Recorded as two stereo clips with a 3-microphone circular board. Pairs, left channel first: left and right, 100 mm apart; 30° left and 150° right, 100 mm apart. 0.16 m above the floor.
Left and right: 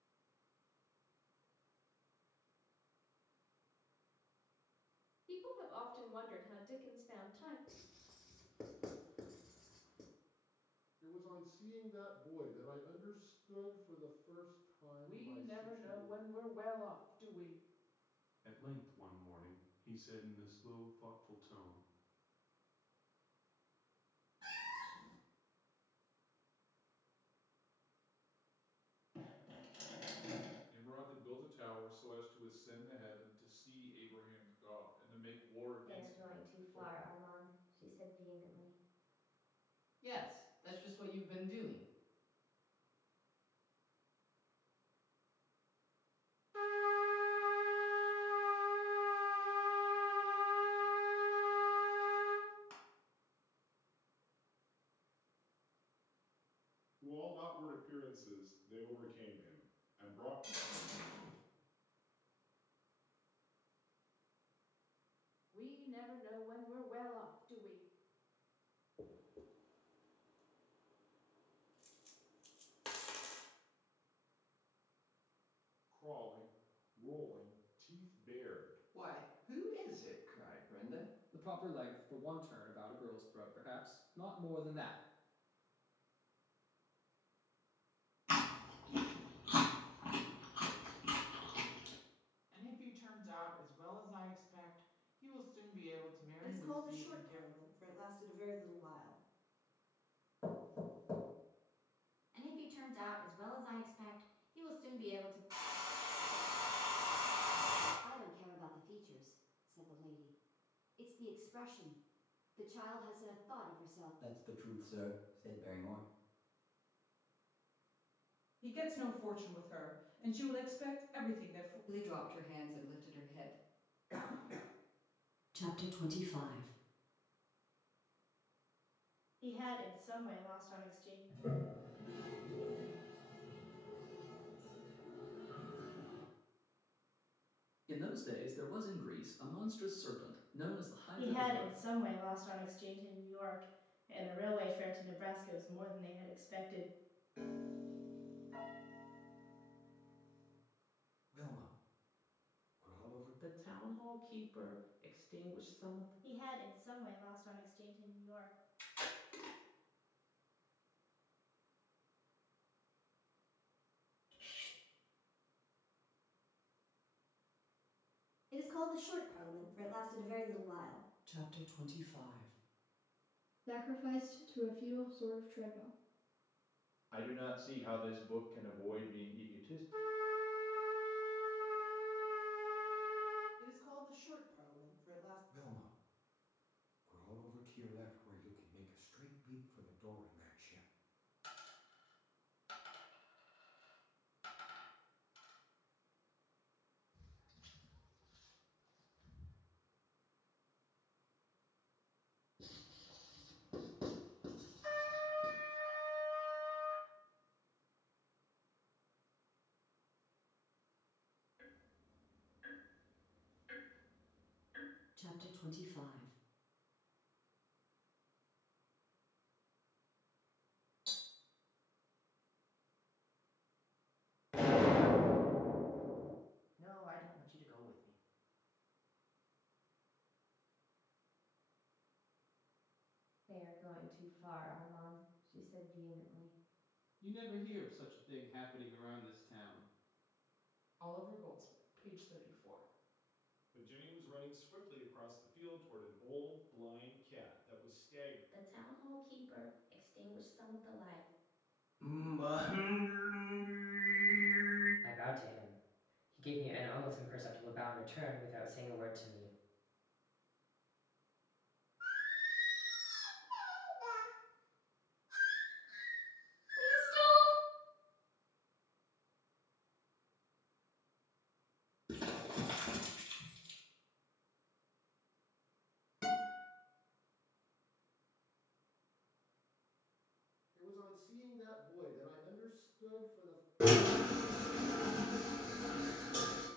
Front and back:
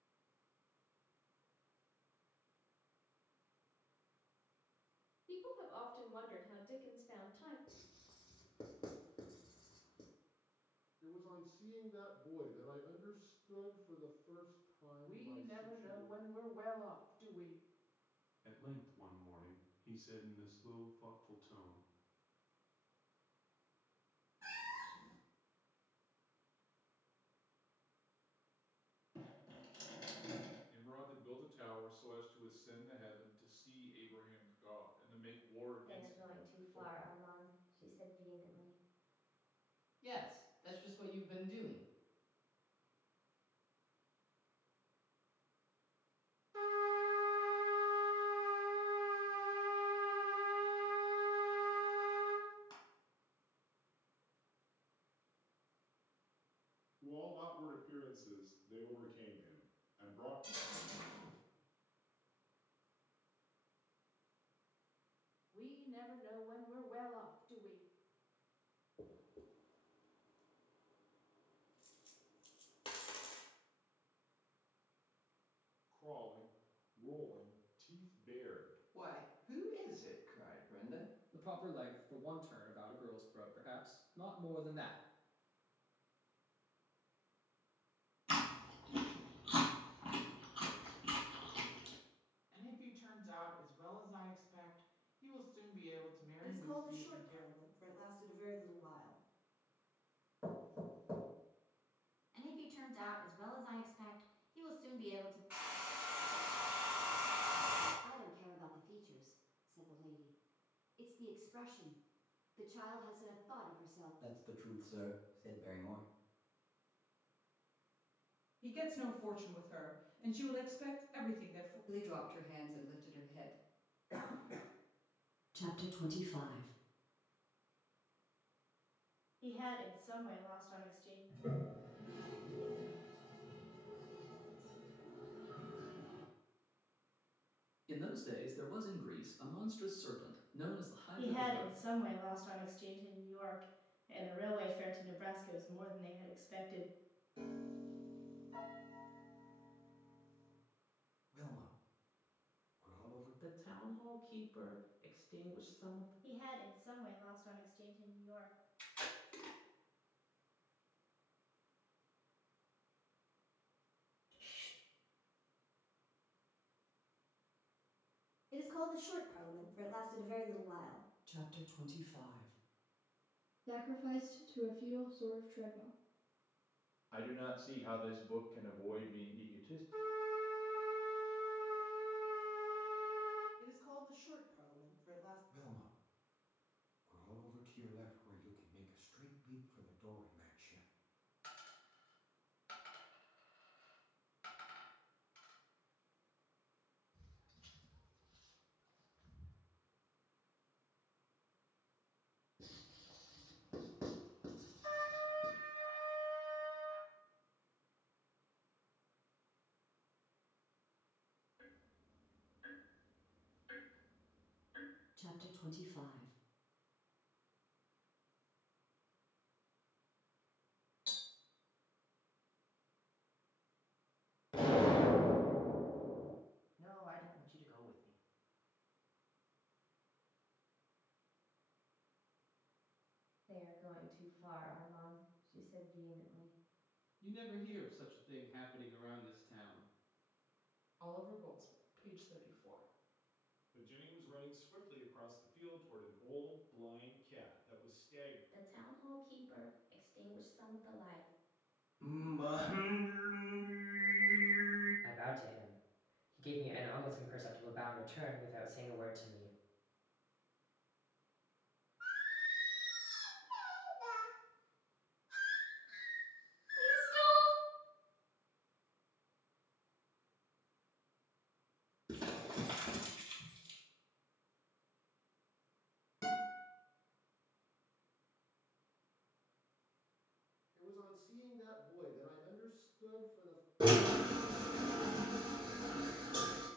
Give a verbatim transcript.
People have often wondered how Dickens found time. It was on seeing that boy that I understood for the first time We my never know situation. when we're well off, do we? At length one morning he said in this low, thoughtful tone, Nimrod had built a tower so as to ascend to heaven to see Abraham's God and to make war against him. They're going too far, Armand, she said vehemently. Yes, that's just what you've been doing. To all outward appearances they overcame him, and brought We never know when we're well off, do we? crawling, rolling, teeth bared. Why, who is it? Cried Brenda. The proper length for one turn about a girl's throat, perhaps. Not more than that. And if he turns out as well as I expect, he will soon be able to marry Lucy. It's called a short cradle, for it lasted a very little while. And if he turns out as well as I expect, he will soon be able to... I don't care about the features, said the lady. It's the expression. The child has a thought of herself. That's the truth, sir, said Barrymore. He gets no fortune with her, and she will expect everything therefore. Lily dropped her hands and lifted her head. Chapter twenty-five. He had in some way lost honesty. In those days there was in Greece a monstrous serpent known as the Hydra. He had in some way lost on exchange in New York, and the railway fare to Nebraska was more than they had expected. Wilma, we're all over. The town hall keeper extinguished some of the... He had in some way lost on exchange in New York. It is called the Short Parliament, for it lasted a very little while. Chapter twenty-five. Sacrificed to a futile sort of treadmill. I do not see how this book can avoid being egotistic. It is called the Short Parliament, for it lasted... Wilma, we're all over to your left where you can make a straight leap for the door in that ship. Chapter twenty-five. No, I don't want you to go with me. They are going too far, Armand, she said vehemently. You never hear of such a thing happening around this town. Oliver Goldsmith, page thirty-four. But Jenny was running swiftly across the field toward an old, blind cat that was staggering. The town hall keeper extinguished some of the light. I bowed to him. He gave me an almost imperceptible bow in return without saying a word to me. It was on seeing that boy that I understood for the...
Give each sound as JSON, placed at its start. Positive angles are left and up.
{"t": 5.3, "sound": "a woman speaking", "azimuth_deg": 20, "distance_m": 1.0}
{"t": 7.7, "sound": "writing", "azimuth_deg": 0, "distance_m": 0.6}
{"t": 11.0, "sound": "a man speaking", "azimuth_deg": 90, "distance_m": 1.2}
{"t": 15.1, "sound": "a woman speaking", "azimuth_deg": 170, "distance_m": 1.7}
{"t": 18.4, "sound": "a man speaking", "azimuth_deg": 85, "distance_m": 1.4}
{"t": 24.4, "sound": "a cat meowing", "azimuth_deg": -95, "distance_m": 0.5}
{"t": 29.1, "sound": "dripping", "azimuth_deg": -165, "distance_m": 2.0}
{"t": 30.7, "sound": "a man speaking", "azimuth_deg": 125, "distance_m": 1.6}
{"t": 35.9, "sound": "a woman speaking", "azimuth_deg": -135, "distance_m": 1.6}
{"t": 40.0, "sound": "a man speaking", "azimuth_deg": -90, "distance_m": 1.7}
{"t": 46.5, "sound": "a trumpet", "azimuth_deg": -160, "distance_m": 1.9}
{"t": 52.7, "sound": "crushing", "azimuth_deg": 20, "distance_m": 1.1}
{"t": 57.0, "sound": "a man speaking", "azimuth_deg": -165, "distance_m": 1.8}
{"t": 60.4, "sound": "a dropped coin", "azimuth_deg": -170, "distance_m": 1.2}
{"t": 65.5, "sound": "a woman speaking", "azimuth_deg": -140, "distance_m": 1.6}
{"t": 69.0, "sound": "a dropped coin", "azimuth_deg": 5, "distance_m": 0.6}
{"t": 75.9, "sound": "a man speaking", "azimuth_deg": -60, "distance_m": 1.3}
{"t": 78.9, "sound": "a woman speaking", "azimuth_deg": 135, "distance_m": 1.4}
{"t": 81.3, "sound": "a man speaking", "azimuth_deg": -150, "distance_m": 1.9}
{"t": 88.3, "sound": "chewing", "azimuth_deg": -160, "distance_m": 0.8}
{"t": 92.5, "sound": "a woman speaking", "azimuth_deg": -150, "distance_m": 1.4}
{"t": 96.4, "sound": "a woman speaking", "azimuth_deg": -5, "distance_m": 1.1}
{"t": 100.4, "sound": "knocking", "azimuth_deg": 145, "distance_m": 1.8}
{"t": 102.3, "sound": "a woman speaking", "azimuth_deg": -45, "distance_m": 1.1}
{"t": 105.5, "sound": "a hair dryer", "azimuth_deg": -85, "distance_m": 1.7}
{"t": 108.0, "sound": "a woman speaking", "azimuth_deg": -125, "distance_m": 1.5}
{"t": 114.2, "sound": "a man speaking", "azimuth_deg": 95, "distance_m": 1.5}
{"t": 118.6, "sound": "a woman speaking", "azimuth_deg": 145, "distance_m": 1.7}
{"t": 121.9, "sound": "a woman speaking", "azimuth_deg": 130, "distance_m": 1.1}
{"t": 124.1, "sound": "a cough", "azimuth_deg": 15, "distance_m": 1.4}
{"t": 125.5, "sound": "a woman speaking", "azimuth_deg": -5, "distance_m": 1.3}
{"t": 129.4, "sound": "a woman speaking", "azimuth_deg": 0, "distance_m": 1.3}
{"t": 131.3, "sound": "a toilet flushing", "azimuth_deg": 140, "distance_m": 1.4}
{"t": 137.9, "sound": "a man speaking", "azimuth_deg": 115, "distance_m": 1.8}
{"t": 141.2, "sound": "a woman speaking", "azimuth_deg": -55, "distance_m": 1.2}
{"t": 147.4, "sound": "a piano", "azimuth_deg": -165, "distance_m": 0.7}
{"t": 151.3, "sound": "a man speaking", "azimuth_deg": -80, "distance_m": 1.4}
{"t": 153.4, "sound": "a woman speaking", "azimuth_deg": 20, "distance_m": 1.1}
{"t": 156.2, "sound": "a woman speaking", "azimuth_deg": 135, "distance_m": 1.3}
{"t": 158.8, "sound": "tape being pulled", "azimuth_deg": 80, "distance_m": 0.7}
{"t": 164.3, "sound": "cutlery clinking", "azimuth_deg": 165, "distance_m": 1.2}
{"t": 168.5, "sound": "a woman speaking", "azimuth_deg": -170, "distance_m": 1.3}
{"t": 171.3, "sound": "a woman speaking", "azimuth_deg": -175, "distance_m": 1.8}
{"t": 173.7, "sound": "a woman speaking", "azimuth_deg": -155, "distance_m": 1.6}
{"t": 177.1, "sound": "a man speaking", "azimuth_deg": 55, "distance_m": 1.4}
{"t": 179.9, "sound": "a trumpet", "azimuth_deg": -115, "distance_m": 1.3}
{"t": 183.6, "sound": "a woman speaking", "azimuth_deg": -110, "distance_m": 1.4}
{"t": 185.5, "sound": "a man speaking", "azimuth_deg": -85, "distance_m": 1.2}
{"t": 191.4, "sound": "a dropped coin", "azimuth_deg": 105, "distance_m": 0.7}
{"t": 197.1, "sound": "footsteps", "azimuth_deg": -145, "distance_m": 0.9}
{"t": 202.6, "sound": "writing", "azimuth_deg": -95, "distance_m": 1.2}
{"t": 204.8, "sound": "a trumpet", "azimuth_deg": -155, "distance_m": 1.6}
{"t": 211.6, "sound": "ticking", "azimuth_deg": -170, "distance_m": 1.5}
{"t": 215.2, "sound": "a woman speaking", "azimuth_deg": 55, "distance_m": 1.1}
{"t": 221.1, "sound": "tapping", "azimuth_deg": -75, "distance_m": 0.6}
{"t": 224.5, "sound": "an explosion", "azimuth_deg": 15, "distance_m": 0.9}
{"t": 226.8, "sound": "a man speaking", "azimuth_deg": 80, "distance_m": 1.2}
{"t": 233.5, "sound": "a woman speaking", "azimuth_deg": -150, "distance_m": 1.6}
{"t": 237.2, "sound": "a man speaking", "azimuth_deg": 100, "distance_m": 1.3}
{"t": 241.0, "sound": "a woman speaking", "azimuth_deg": -115, "distance_m": 1.9}
{"t": 243.7, "sound": "a man speaking", "azimuth_deg": 80, "distance_m": 1.0}
{"t": 248.5, "sound": "a woman speaking", "azimuth_deg": 180, "distance_m": 2.0}
{"t": 252.0, "sound": "singing", "azimuth_deg": 180, "distance_m": 2.0}
{"t": 255.0, "sound": "a man speaking", "azimuth_deg": 170, "distance_m": 2.0}
{"t": 262.0, "sound": "singing", "azimuth_deg": -80, "distance_m": 1.3}
{"t": 266.8, "sound": "crying", "azimuth_deg": 90, "distance_m": 0.5}
{"t": 272.1, "sound": "crumpling", "azimuth_deg": -115, "distance_m": 0.8}
{"t": 276.2, "sound": "a guitar", "azimuth_deg": 10, "distance_m": 1.1}
{"t": 280.8, "sound": "a man speaking", "azimuth_deg": 105, "distance_m": 1.1}
{"t": 283.8, "sound": "a drill", "azimuth_deg": -165, "distance_m": 1.5}